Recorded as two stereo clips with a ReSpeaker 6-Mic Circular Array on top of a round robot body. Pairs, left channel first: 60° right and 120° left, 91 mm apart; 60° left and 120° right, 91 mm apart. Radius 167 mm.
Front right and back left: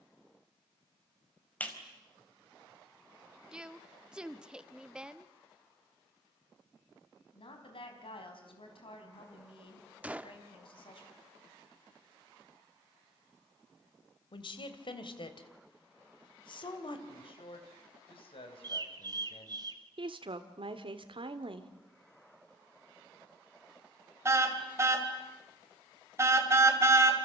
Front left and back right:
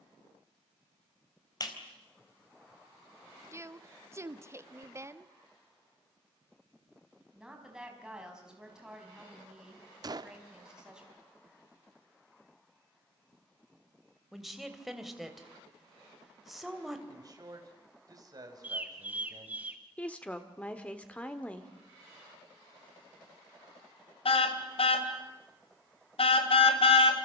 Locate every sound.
1.6 s a clap: 15° left, 3.5 m
3.5 s a woman speaking: 160° right, 1.5 m
7.3 s a woman speaking: 40° right, 5 m
10.0 s a gunshot: 165° right, 0.8 m
14.3 s a woman speaking: 30° right, 3 m
17.1 s a man speaking: 70° right, 4.5 m
18.6 s a bird: 165° left, 0.5 m
20.0 s a woman speaking: 135° left, 1.7 m
24.2 s a car horn: 60° left, 2.5 m